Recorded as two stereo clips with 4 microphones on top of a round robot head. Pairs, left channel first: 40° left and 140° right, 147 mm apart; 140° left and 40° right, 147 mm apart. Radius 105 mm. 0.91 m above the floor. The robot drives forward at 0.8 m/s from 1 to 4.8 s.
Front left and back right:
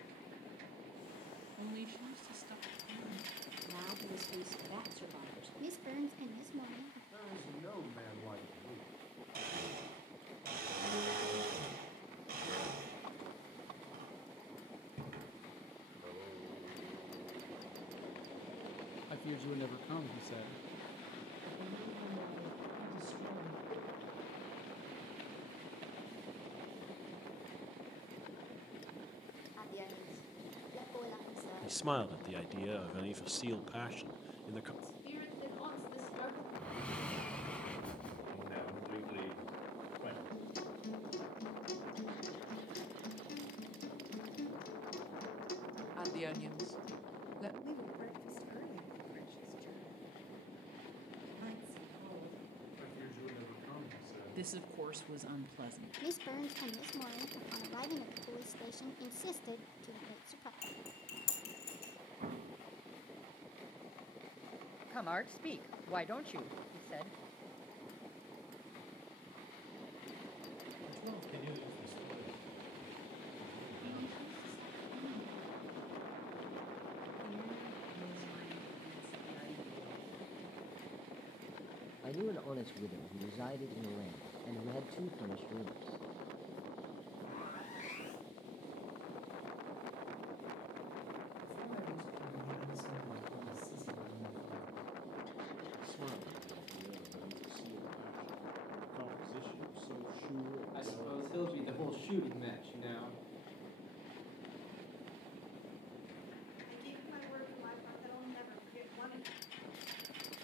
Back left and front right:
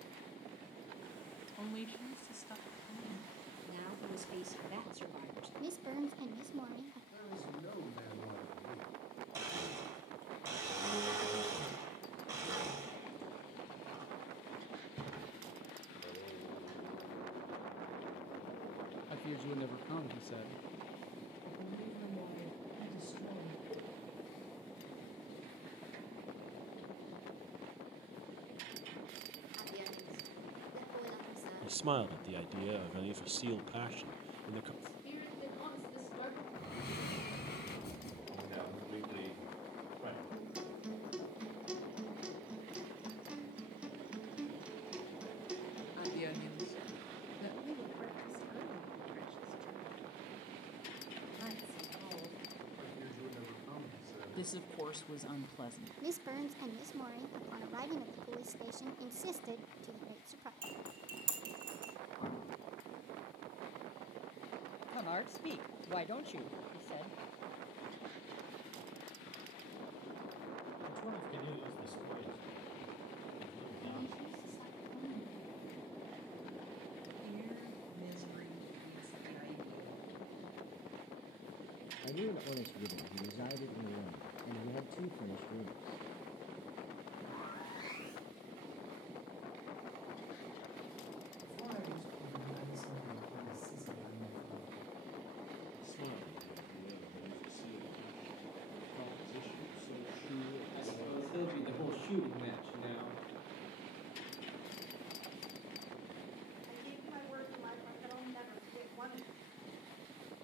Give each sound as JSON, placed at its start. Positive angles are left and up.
{"t": 1.6, "sound": "a woman speaking", "azimuth_deg": -135, "distance_m": 1.5}
{"t": 3.7, "sound": "a woman speaking", "azimuth_deg": -65, "distance_m": 2.5}
{"t": 5.6, "sound": "a woman speaking", "azimuth_deg": -100, "distance_m": 1.5}
{"t": 7.1, "sound": "a man speaking", "azimuth_deg": 120, "distance_m": 2.0}
{"t": 9.3, "sound": "a blender", "azimuth_deg": -115, "distance_m": 5.5}
{"t": 15.9, "sound": "singing", "azimuth_deg": 160, "distance_m": 0.7}
{"t": 19.1, "sound": "a man speaking", "azimuth_deg": 90, "distance_m": 0.6}
{"t": 21.4, "sound": "a woman speaking", "azimuth_deg": 180, "distance_m": 5.5}
{"t": 23.7, "sound": "a cowbell", "azimuth_deg": 60, "distance_m": 4.0}
{"t": 29.6, "sound": "a woman speaking", "azimuth_deg": -35, "distance_m": 3.0}
{"t": 31.6, "sound": "a man speaking", "azimuth_deg": -50, "distance_m": 0.6}
{"t": 34.8, "sound": "a woman speaking", "azimuth_deg": 90, "distance_m": 2.5}
{"t": 36.5, "sound": "breathing", "azimuth_deg": 120, "distance_m": 3.0}
{"t": 38.3, "sound": "a man speaking", "azimuth_deg": 20, "distance_m": 7.0}
{"t": 40.3, "sound": "a guitar", "azimuth_deg": 40, "distance_m": 1.9}
{"t": 46.0, "sound": "a woman speaking", "azimuth_deg": 130, "distance_m": 1.3}
{"t": 47.6, "sound": "a woman speaking", "azimuth_deg": 45, "distance_m": 1.8}
{"t": 51.2, "sound": "a woman speaking", "azimuth_deg": -125, "distance_m": 6.0}
{"t": 52.8, "sound": "a man speaking", "azimuth_deg": 30, "distance_m": 3.0}
{"t": 54.4, "sound": "a woman speaking", "azimuth_deg": -160, "distance_m": 1.1}
{"t": 56.0, "sound": "a woman speaking", "azimuth_deg": 5, "distance_m": 0.7}
{"t": 60.6, "sound": "cutlery clinking", "azimuth_deg": 20, "distance_m": 5.5}
{"t": 62.2, "sound": "an explosion", "azimuth_deg": -170, "distance_m": 1.3}
{"t": 64.9, "sound": "a woman speaking", "azimuth_deg": 120, "distance_m": 0.7}
{"t": 70.9, "sound": "a man speaking", "azimuth_deg": -165, "distance_m": 6.0}
{"t": 73.8, "sound": "a woman speaking", "azimuth_deg": -165, "distance_m": 3.5}
{"t": 77.2, "sound": "a woman speaking", "azimuth_deg": -35, "distance_m": 2.5}
{"t": 82.0, "sound": "a man speaking", "azimuth_deg": 125, "distance_m": 0.8}
{"t": 87.2, "sound": "a zipper", "azimuth_deg": 75, "distance_m": 4.5}
{"t": 91.4, "sound": "a man speaking", "azimuth_deg": 55, "distance_m": 8.0}
{"t": 95.8, "sound": "a man speaking", "azimuth_deg": 165, "distance_m": 1.4}
{"t": 100.7, "sound": "a man speaking", "azimuth_deg": 95, "distance_m": 3.5}
{"t": 106.7, "sound": "a woman speaking", "azimuth_deg": 30, "distance_m": 7.0}